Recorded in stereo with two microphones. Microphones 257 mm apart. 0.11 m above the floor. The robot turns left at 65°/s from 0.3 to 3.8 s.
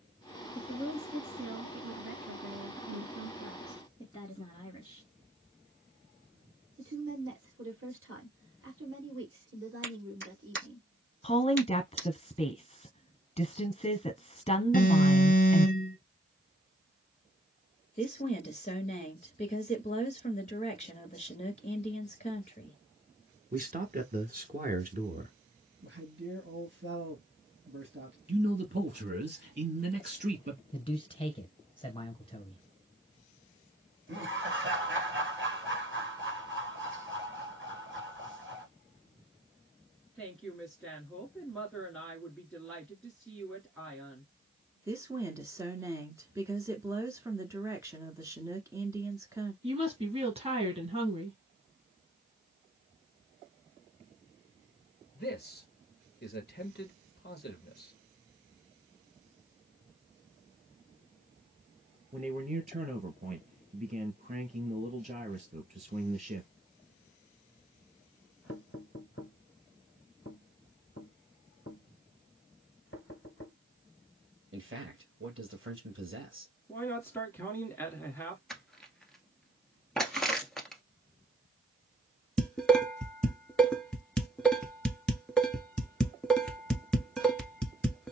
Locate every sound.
0.6 s a woman speaking: 5° left, 1.4 m; by 5.1 s 150° left, 1.4 m
6.8 s a woman speaking: 55° right (ahead or behind), 2.5 m
9.8 s a clap: 45° right (ahead or behind), 2.5 m
11.2 s a woman speaking: 25° left (ahead or behind), 1.1 m
14.7 s an alarm: 30° left (ahead or behind), 1.1 m
18.0 s a woman speaking: 25° left (ahead or behind), 1.9 m
23.5 s a man speaking: 35° right (ahead or behind), 1.2 m
25.8 s a man speaking: 45° right (ahead or behind), 2.5 m
28.3 s a man speaking: 40° right (ahead or behind), 2.5 m
30.7 s a man speaking: 20° left (ahead or behind), 1.4 m
34.1 s laughter: 50° right (ahead or behind), 1.8 m
40.2 s a woman speaking: centre (ahead or behind), 1.5 m
44.9 s a woman speaking: 10° right (ahead or behind), 1.1 m
49.6 s a woman speaking: 25° right (ahead or behind), 1.8 m
55.1 s a man speaking: 40° left (ahead or behind), 1.5 m
62.1 s a man speaking: 35° right (ahead or behind), 2.5 m
68.5 s knocking: 50° left (ahead or behind), 1.9 m
74.5 s a man speaking: 55° right (ahead or behind), 2 m
76.7 s a man speaking: 10° left (ahead or behind), 1.4 m
78.5 s crushing: centre (ahead or behind), 1.1 m
82.4 s dishes clattering: 5° left (ahead or behind), 1.0 m